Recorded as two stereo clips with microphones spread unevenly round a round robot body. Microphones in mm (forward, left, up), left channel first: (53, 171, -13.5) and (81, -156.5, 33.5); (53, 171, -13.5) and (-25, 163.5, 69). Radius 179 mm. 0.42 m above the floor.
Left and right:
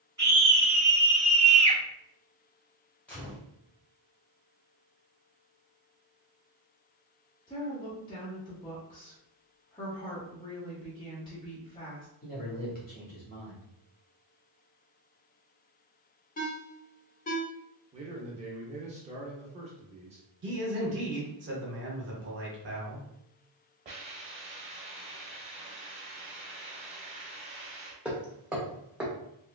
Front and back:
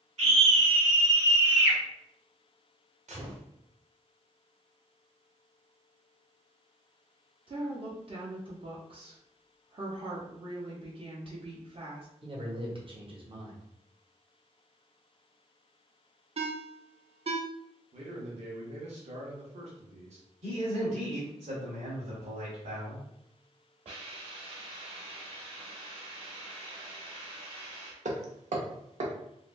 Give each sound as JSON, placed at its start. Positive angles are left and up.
{"t": 0.2, "sound": "a scream", "azimuth_deg": -165, "distance_m": 0.9}
{"t": 3.1, "sound": "a gunshot", "azimuth_deg": 175, "distance_m": 1.1}
{"t": 7.5, "sound": "a woman speaking", "azimuth_deg": 115, "distance_m": 1.0}
{"t": 12.2, "sound": "a man speaking", "azimuth_deg": 110, "distance_m": 1.2}
{"t": 16.4, "sound": "a ringtone", "azimuth_deg": 120, "distance_m": 0.6}
{"t": 17.9, "sound": "a man speaking", "azimuth_deg": -145, "distance_m": 0.8}
{"t": 20.4, "sound": "a man speaking", "azimuth_deg": -135, "distance_m": 1.0}
{"t": 23.9, "sound": "a hiss", "azimuth_deg": -160, "distance_m": 0.7}
{"t": 28.1, "sound": "hammering", "azimuth_deg": 175, "distance_m": 0.6}